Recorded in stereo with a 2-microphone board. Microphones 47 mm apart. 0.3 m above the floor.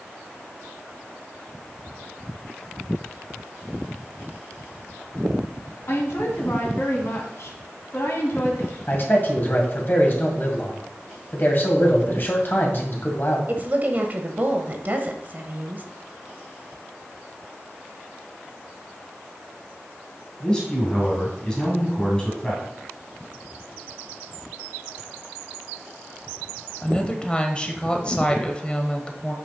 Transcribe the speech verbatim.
I enjoyed the ride very much, but I enjoyed the I expect he was right, for fairies don't live long. But they are so little that a short time seems a good while. It's looking after the bowl that does it, said Eames. This view, however, is not in accordance with fact. Another time she caught sight of him at the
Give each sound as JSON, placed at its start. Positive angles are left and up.
{"t": 5.9, "sound": "a woman speaking", "side_deg": 65, "distance_m": 2.5}
{"t": 8.9, "sound": "a man speaking", "side_deg": 45, "distance_m": 1.8}
{"t": 13.5, "sound": "a woman speaking", "side_deg": -40, "distance_m": 1.2}
{"t": 20.4, "sound": "a man speaking", "side_deg": 15, "distance_m": 2.0}
{"t": 26.8, "sound": "a woman speaking", "side_deg": 25, "distance_m": 1.2}